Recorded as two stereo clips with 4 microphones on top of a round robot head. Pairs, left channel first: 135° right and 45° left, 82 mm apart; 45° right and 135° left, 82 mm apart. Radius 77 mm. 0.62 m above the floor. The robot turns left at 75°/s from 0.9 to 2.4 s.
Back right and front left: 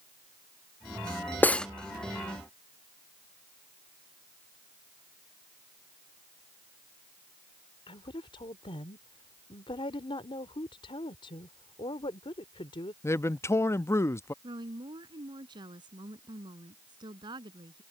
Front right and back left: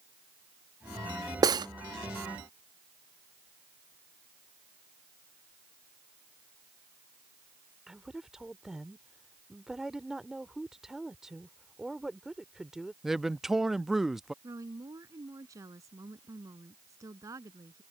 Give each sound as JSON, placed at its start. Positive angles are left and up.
{"t": 1.4, "sound": "cutlery clinking", "azimuth_deg": 165}
{"t": 7.9, "sound": "a woman speaking", "azimuth_deg": -145}
{"t": 13.0, "sound": "a man speaking", "azimuth_deg": -145}
{"t": 14.4, "sound": "a woman speaking", "azimuth_deg": 80}